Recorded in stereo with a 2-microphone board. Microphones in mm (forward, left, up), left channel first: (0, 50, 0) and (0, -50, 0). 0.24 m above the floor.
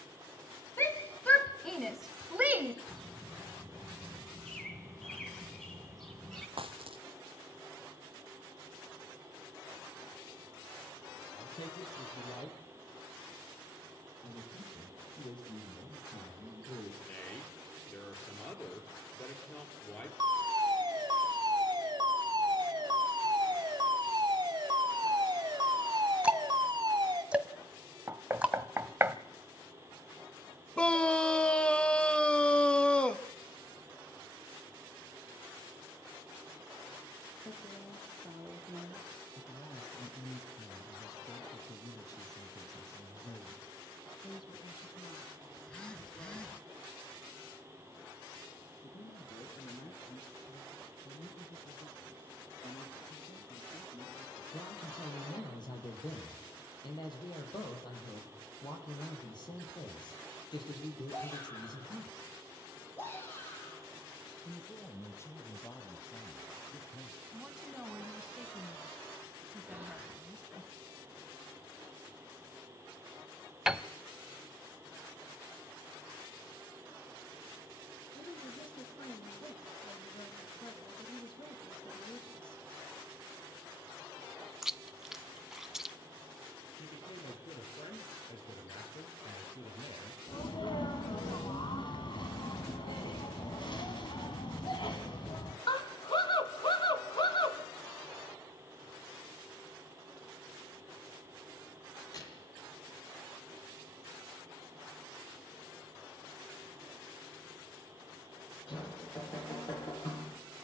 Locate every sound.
0.8 s a shout: 25° left (ahead or behind), 1.9 m; by 2.8 s 20° right (ahead or behind), 1.6 m
2.9 s a bird: 5° left (ahead or behind), 2.5 m
6.6 s a dropped coin: 60° right (ahead or behind), 1.6 m
11.3 s a man speaking: 45° left (ahead or behind), 5.5 m
14.2 s a man speaking: 50° left (ahead or behind), 8.5 m
17.0 s a man speaking: 25° left (ahead or behind), 5.5 m
20.2 s a fire alarm: 40° right (ahead or behind), 2.5 m
26.2 s ticking: 10° right (ahead or behind), 1.5 m
28.1 s knocking: 25° right (ahead or behind), 1.2 m
30.8 s a scream: 10° left (ahead or behind), 1.3 m
37.4 s a woman speaking: 20° left (ahead or behind), 5.5 m
39.4 s a man speaking: 40° left (ahead or behind), 3 m
44.2 s a woman speaking: 50° left (ahead or behind), 2.5 m
45.6 s a phone buzzing: 10° left (ahead or behind), 1.5 m
48.8 s a man speaking: 65° left (ahead or behind), 4 m
54.5 s a man speaking: 50° left (ahead or behind), 7 m
61.1 s a shout: 25° left (ahead or behind), 9 m
64.5 s a man speaking: 30° left (ahead or behind), 1.2 m
67.3 s a woman speaking: 5° right (ahead or behind), 1.9 m
69.6 s whispering: 5° right (ahead or behind), 3.5 m
73.7 s a piano: 5° right (ahead or behind), 1.1 m
78.1 s a woman speaking: 50° left (ahead or behind), 4 m
84.6 s chewing: 5° right (ahead or behind), 0.6 m
86.8 s a man speaking: 55° left (ahead or behind), 5 m
90.3 s a sneeze: 55° left (ahead or behind), 1.8 m
95.7 s a scream: 55° left (ahead or behind), 2.5 m
102.0 s a crack: 40° left (ahead or behind), 6 m
108.7 s knocking: 50° left (ahead or behind), 5.5 m